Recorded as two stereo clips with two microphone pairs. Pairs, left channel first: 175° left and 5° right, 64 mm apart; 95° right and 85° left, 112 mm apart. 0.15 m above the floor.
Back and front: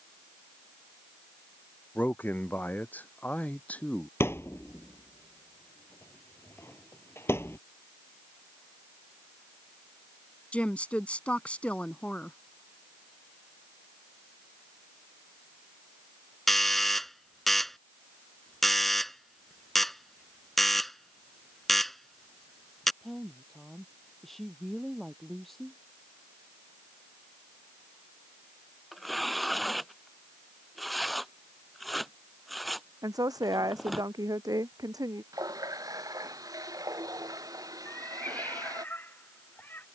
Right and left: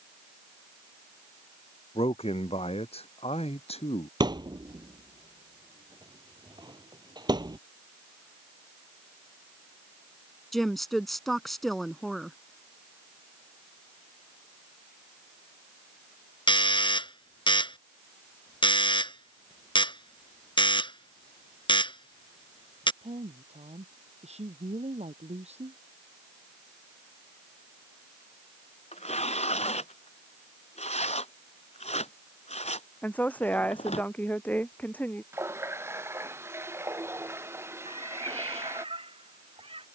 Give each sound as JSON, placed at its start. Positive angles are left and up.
{"t": 1.9, "sound": "a man speaking", "azimuth_deg": -125}
{"t": 4.2, "sound": "a thud", "azimuth_deg": 130}
{"t": 10.5, "sound": "a woman speaking", "azimuth_deg": 180}
{"t": 16.5, "sound": "a doorbell", "azimuth_deg": -100}
{"t": 23.0, "sound": "a woman speaking", "azimuth_deg": 90}
{"t": 28.9, "sound": "tearing paper", "azimuth_deg": -95}
{"t": 33.0, "sound": "a woman speaking", "azimuth_deg": -20}
{"t": 35.3, "sound": "a running tap", "azimuth_deg": 15}
{"t": 37.9, "sound": "a cat meowing", "azimuth_deg": 120}